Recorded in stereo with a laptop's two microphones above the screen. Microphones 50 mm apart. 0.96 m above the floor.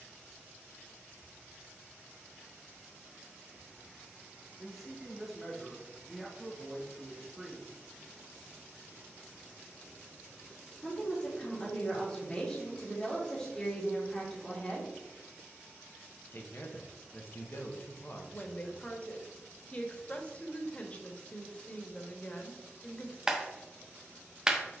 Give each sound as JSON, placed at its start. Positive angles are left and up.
{"t": 4.6, "sound": "a man speaking", "side_deg": 0, "distance_m": 1.3}
{"t": 10.8, "sound": "a woman speaking", "side_deg": 15, "distance_m": 1.7}
{"t": 16.3, "sound": "a man speaking", "side_deg": 45, "distance_m": 1.1}
{"t": 18.3, "sound": "a woman speaking", "side_deg": 25, "distance_m": 1.4}
{"t": 23.3, "sound": "a clap", "side_deg": -15, "distance_m": 0.7}